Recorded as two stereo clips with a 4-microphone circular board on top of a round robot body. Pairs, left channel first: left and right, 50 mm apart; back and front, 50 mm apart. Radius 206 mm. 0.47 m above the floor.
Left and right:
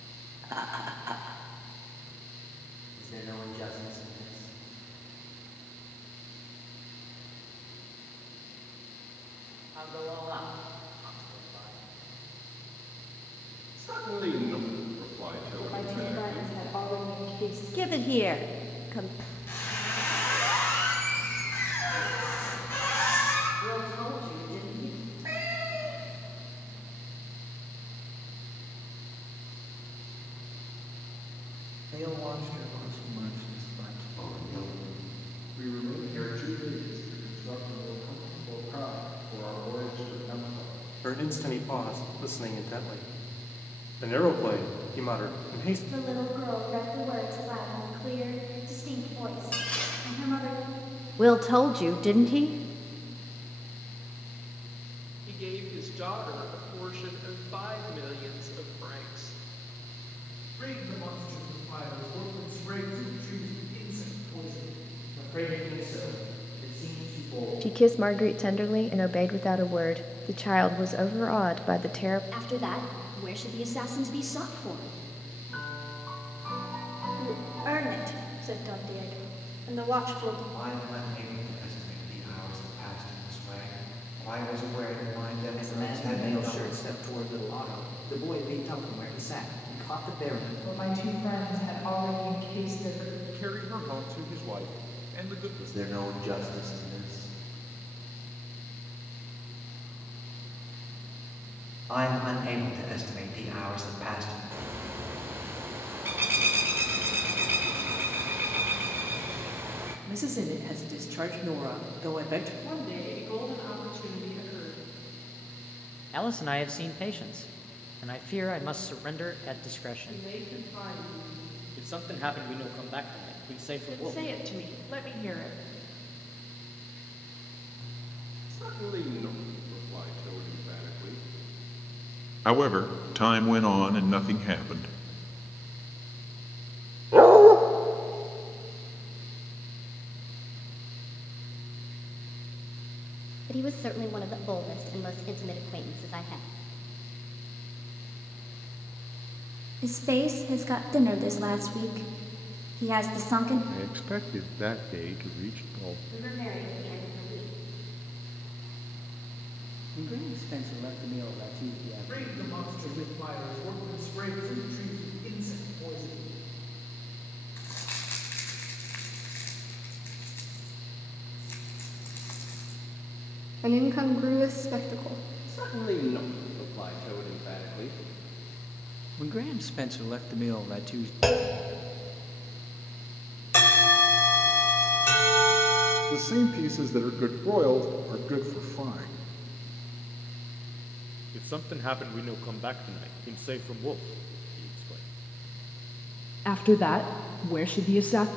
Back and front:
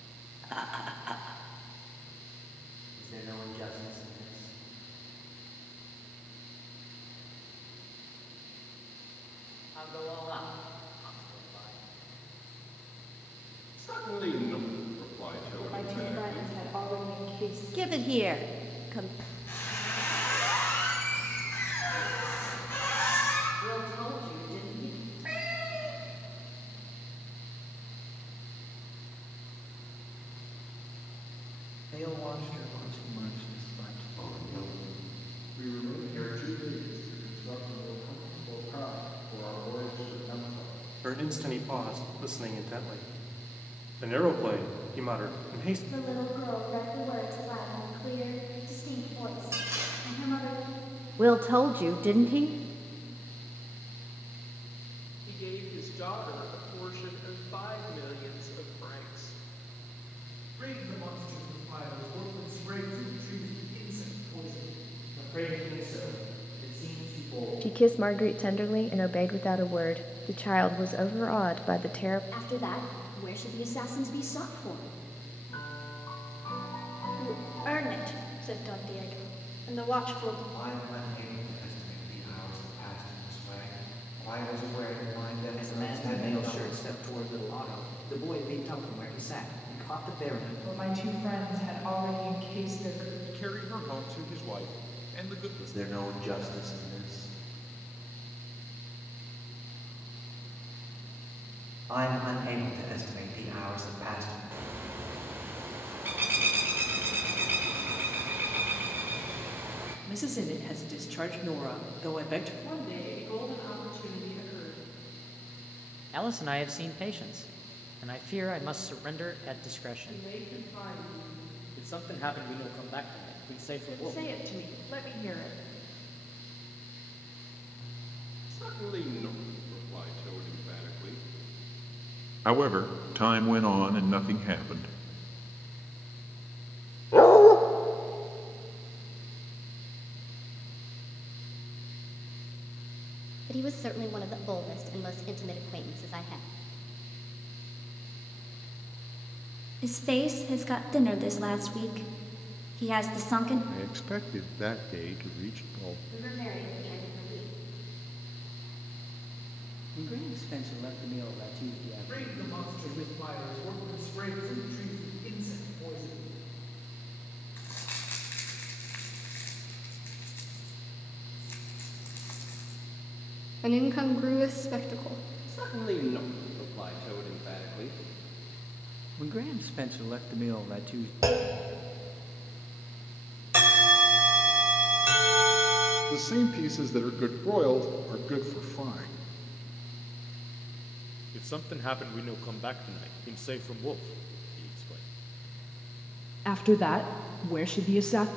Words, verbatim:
Is there no injustice in this? I'll go all out. I'll stand by you. Certainly not, replied Toad My two friends had already encased. Give it here. Come. Will told you, didn't he? Ale washed or not so much, this bunch. Oh, no. We remain here two days to construct a more comfortable craft for our voyage to the Templar. For an instant he paused, listening intently. An aeroplane, he muttered, in haste. The little girl read the words aloud in a clear, distinct voice, and her mother. Will told you, didn't he? He gave his daughter a portion of five millions of francs. Raid the monsters with fires, work them spray fruit trees with insect poison. I'm afraid to think so. It seemed too bold. She kissed Marguerite tenderly and obeyed without a word. The child was overawed by the terror. After that, where should the assassins be sought for? Who earn it, said Don Diego, and the watchful. I am unable to estimate the hours that passed in this way, but I was aware that my death As a man in the mail shirt stepped toward little Otto, the boy leaped up from where he sat and caught the Baron. But my two friends had already encased their. He carried her home to his wife, and the good. Was there no injustice in this? I am unable to estimate the hours that passed in. Missus Innet has discharged Nora, though I begged. One day, a golden opportunity occurred. Alice and I have seen patients, and I fear I must surrender at discretion. We may confide in you. If something happened, we know come back tonight. We'd say for Wolf. Say it to me. Let me hear it. Certainly not, replied Toad emphatically. However, time went on and nothing happened. But he was certainly one of the boldest and most intimate acquaintances I had. His face has got thinner this last week. He has the sunken. I expected that day to reach Paul. We were married at the end of the week. When Granny Spencer left the mail that Tuesday afternoon. Raid the monsters with fires, work them spray fruit trees with insect poison. An incongruous spectacle. Certainly not, replied Toad emphatically. When Graham Spencer left the mail that Tuesday. The same pieces that are good broiled are good for frying. If something happened, we know come back tonight. Him safe from Wolf, he explained. After that, where should the assassin?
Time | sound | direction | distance
0.4 | laughter | 70° right | 1.3 m
3.0 | a man speaking | 50° left | 6 m
9.8 | a man speaking | 115° right | 3.5 m
13.8 | a man speaking | 125° right | 5 m
15.6 | a woman speaking | 65° left | 1.7 m
17.7 | a woman speaking | 65° left | 1.2 m
19.2 | a squeak | 135° left | 1.5 m
23.6 | a woman speaking | 120° left | 7 m
25.0 | a cat meowing | 65° right | 3 m
31.9 | a man speaking | 110° right | 3.5 m
34.1 | a man speaking | 135° left | 5.5 m
35.6 | a man speaking | 155° left | 4 m
41.0 | a man speaking | 70° left | 1.9 m
45.9 | a woman speaking | 165° right | 4 m
49.5 | dishes clattering | 25° left | 2.5 m
51.2 | a woman speaking | 10° right | 0.8 m
55.3 | a woman speaking | 170° right | 2.5 m
60.6 | a man speaking | 35° left | 7 m
65.1 | a man speaking | 125° left | 6 m
67.6 | a woman speaking | 150° left | 0.7 m
72.3 | a woman speaking | straight behind | 2 m
75.5 | a piano | straight behind | 1.8 m
77.2 | a woman speaking | 110° right | 2 m
80.5 | a man speaking | 155° left | 4.5 m
85.6 | a man speaking | 125° left | 2.5 m
90.6 | a woman speaking | 90° left | 4.5 m
93.2 | a man speaking | 95° right | 1.9 m
95.6 | a man speaking | 85° right | 2 m
101.9 | a man speaking | 15° right | 4 m
104.5 | a bird | 45° right | 0.9 m
110.1 | a woman speaking | 90° right | 1.9 m
112.6 | a woman speaking | 145° left | 6 m
116.1 | a man speaking | 50° left | 1.0 m
120.0 | a woman speaking | 150° left | 3.5 m
121.8 | a man speaking | 165° right | 1.7 m
123.9 | a woman speaking | 160° left | 2 m
128.5 | a man speaking | 75° right | 1.7 m
132.4 | a man speaking | straight ahead | 0.9 m
137.1 | a dog barking | 140° right | 0.7 m
143.5 | a woman speaking | 110° left | 1.3 m
149.8 | a woman speaking | 85° right | 1.4 m
153.7 | a man speaking | 75° right | 0.8 m
156.1 | a woman speaking | 130° left | 4.5 m
159.9 | a man speaking | 75° right | 1.6 m
162.1 | a man speaking | 135° left | 8 m
167.6 | crumpling | 135° left | 1.0 m
173.6 | a woman speaking | 85° right | 1.3 m
175.5 | a man speaking | 105° left | 1.5 m
179.2 | a man speaking | 10° left | 0.9 m
181.2 | a clunk | 5° right | 1.1 m
183.5 | a bell | 45° left | 1.4 m
186.1 | a man speaking | 90° right | 1.2 m
191.3 | a man speaking | 115° right | 0.8 m
196.4 | a woman speaking | 125° left | 0.8 m